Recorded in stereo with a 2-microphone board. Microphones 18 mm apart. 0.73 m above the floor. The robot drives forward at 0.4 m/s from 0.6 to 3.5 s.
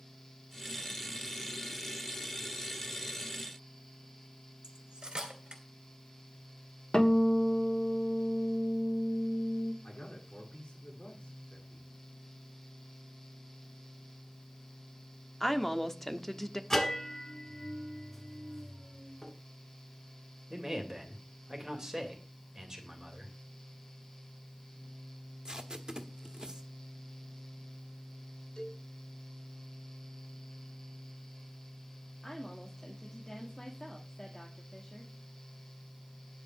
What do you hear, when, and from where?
4.6 s cutlery clinking: 60° right (ahead or behind), 2.5 m
6.9 s a guitar: 55° left (ahead or behind), 1.4 m
9.8 s a man speaking: 85° left, 7 m
15.4 s a woman speaking: 15° left (ahead or behind), 1.2 m
16.7 s a bell: 30° left (ahead or behind), 1.3 m
20.5 s a man speaking: 35° right (ahead or behind), 2.5 m
25.4 s tape being pulled: 45° right (ahead or behind), 1.2 m
28.6 s a cowbell: 60° left (ahead or behind), 3.5 m
32.2 s a woman speaking: 35° left (ahead or behind), 1.6 m